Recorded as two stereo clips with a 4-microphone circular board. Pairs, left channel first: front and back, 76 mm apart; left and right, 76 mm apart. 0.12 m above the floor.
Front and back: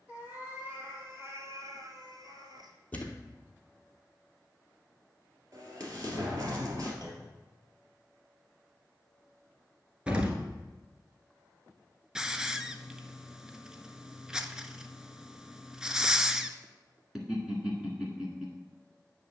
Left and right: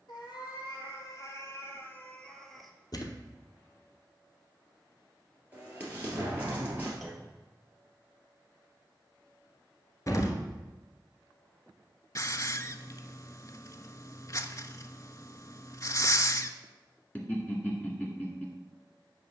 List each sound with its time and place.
0.1 s a cat meowing: 110° left, 2.0 m; by 2.8 s 175° right, 1.1 m
2.9 s a thud: 65° left, 1.2 m
5.5 s an explosion: 150° right, 2.5 m
7.0 s a clunk: straight behind, 1.7 m
10.1 s an explosion: 110° left, 1.1 m
12.2 s a hiss: 100° left, 0.5 m
17.1 s laughter: 115° left, 1.6 m